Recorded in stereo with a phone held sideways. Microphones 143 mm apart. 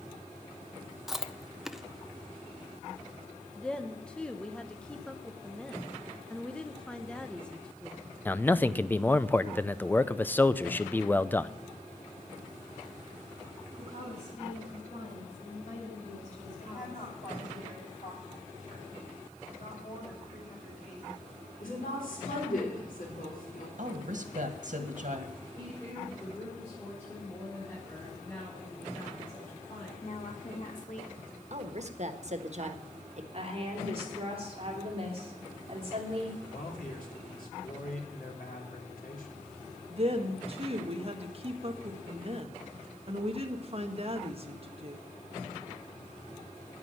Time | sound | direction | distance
1.1 | chewing | 5° right (ahead or behind) | 0.6 m
3.6 | a woman speaking | 5° left (ahead or behind) | 0.8 m
8.2 | a man speaking | 15° left (ahead or behind) | 0.5 m
13.7 | a woman speaking | 55° left (ahead or behind) | 7.5 m
16.6 | a woman speaking | 65° left (ahead or behind) | 9 m
21.6 | a woman speaking | 85° left | 5 m
23.8 | a woman speaking | 65° right (ahead or behind) | 1.7 m
25.6 | a woman speaking | 15° left (ahead or behind) | 5.5 m
30.0 | a woman speaking | 60° left (ahead or behind) | 2.5 m
31.5 | a woman speaking | 55° right (ahead or behind) | 1.2 m
33.3 | a woman speaking | 45° right (ahead or behind) | 3 m
36.4 | a man speaking | 75° left (ahead or behind) | 3 m
39.9 | a woman speaking | 45° right (ahead or behind) | 1.5 m